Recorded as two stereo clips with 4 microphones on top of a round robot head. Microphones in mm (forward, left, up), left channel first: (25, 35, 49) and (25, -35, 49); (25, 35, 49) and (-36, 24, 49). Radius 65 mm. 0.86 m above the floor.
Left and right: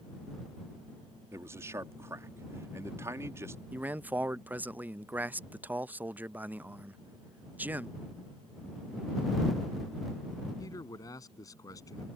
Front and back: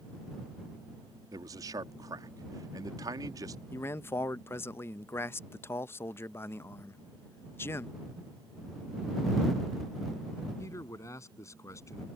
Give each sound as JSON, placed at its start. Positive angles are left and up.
{"t": 1.3, "sound": "a man speaking", "azimuth_deg": -145}
{"t": 3.7, "sound": "a man speaking", "azimuth_deg": -25}
{"t": 10.6, "sound": "a man speaking", "azimuth_deg": 50}